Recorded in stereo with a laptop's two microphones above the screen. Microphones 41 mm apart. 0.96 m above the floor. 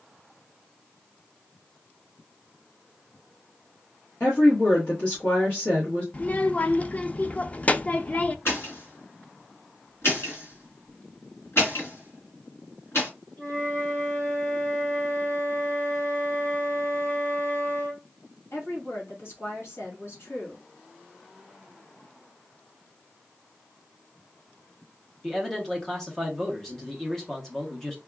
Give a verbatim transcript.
Every word that the squire said was no one because he got so late. Every word that the squire said was true. He evidently classified voters into the irresponsible who just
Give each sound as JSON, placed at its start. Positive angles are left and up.
{"t": 4.2, "sound": "a woman speaking", "side_deg": 45, "distance_m": 1.4}
{"t": 6.1, "sound": "a child speaking", "side_deg": 35, "distance_m": 0.5}
{"t": 8.4, "sound": "a pop", "side_deg": 70, "distance_m": 2.5}
{"t": 13.4, "sound": "a flute", "side_deg": 35, "distance_m": 2.5}
{"t": 18.5, "sound": "a woman speaking", "side_deg": 65, "distance_m": 2.0}
{"t": 25.2, "sound": "a man speaking", "side_deg": 10, "distance_m": 0.8}